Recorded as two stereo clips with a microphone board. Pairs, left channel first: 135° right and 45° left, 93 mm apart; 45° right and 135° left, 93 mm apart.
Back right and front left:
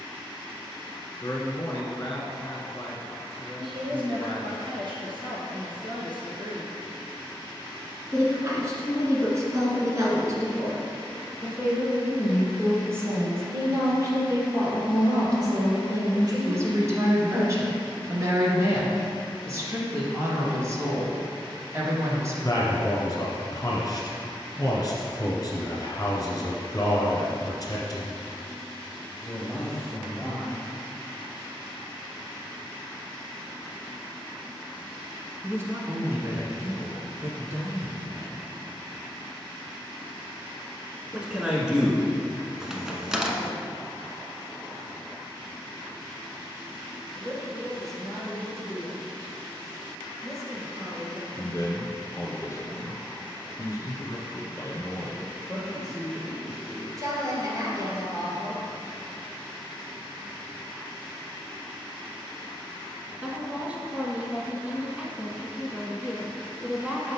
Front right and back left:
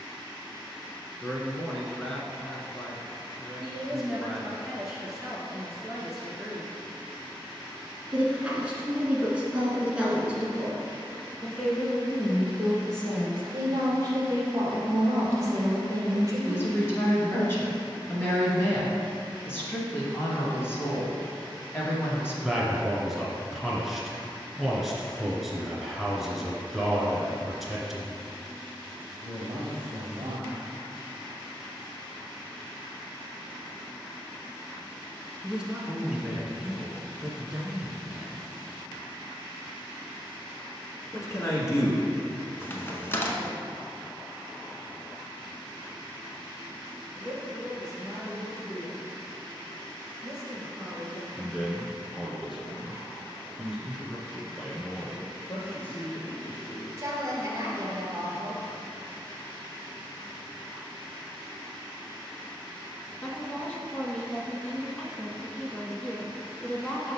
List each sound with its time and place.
1.2 s a man speaking: 110° right, 1.7 m
3.6 s a woman speaking: 50° left, 2.0 m
8.1 s a woman speaking: 65° left, 1.9 m
11.4 s a woman speaking: 30° left, 1.6 m
13.5 s a woman speaking: 80° left, 2 m
16.4 s a woman speaking: 5° left, 1.8 m
22.4 s a man speaking: 130° right, 1.5 m
29.2 s a man speaking: 140° left, 1.7 m
35.4 s a man speaking: 60° left, 1.2 m
41.1 s a man speaking: 30° right, 1.2 m
42.6 s a crack: 30° right, 0.7 m
47.1 s a woman speaking: 85° left, 2.5 m
51.3 s a man speaking: 135° right, 1.6 m
55.4 s a woman speaking: 30° right, 2 m
57.0 s a woman speaking: 80° left, 2 m
63.2 s a woman speaking: 10° right, 1.1 m